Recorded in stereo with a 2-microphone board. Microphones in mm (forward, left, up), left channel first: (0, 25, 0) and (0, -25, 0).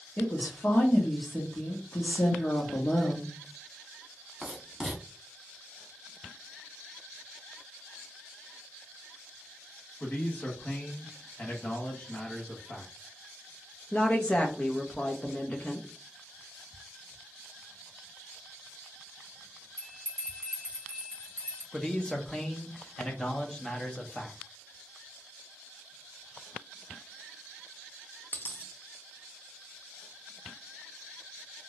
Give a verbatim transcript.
It was fine of you, Cynthia, to send her up alone. For these are plain and acknowledged matters of fact. Not exactly, replied the mendicant. For these are plain and acknowledged matters of fact.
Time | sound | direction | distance
0.2 | a woman speaking | 30° left (ahead or behind) | 1.2 m
4.4 | writing | 5° right (ahead or behind) | 1.1 m
10.0 | a man speaking | 35° left (ahead or behind) | 1.5 m
13.9 | a woman speaking | 20° left (ahead or behind) | 0.9 m
19.8 | a bell | 80° left | 1.2 m
21.7 | a man speaking | 20° left (ahead or behind) | 0.9 m
28.3 | a dropped coin | 40° left (ahead or behind) | 0.5 m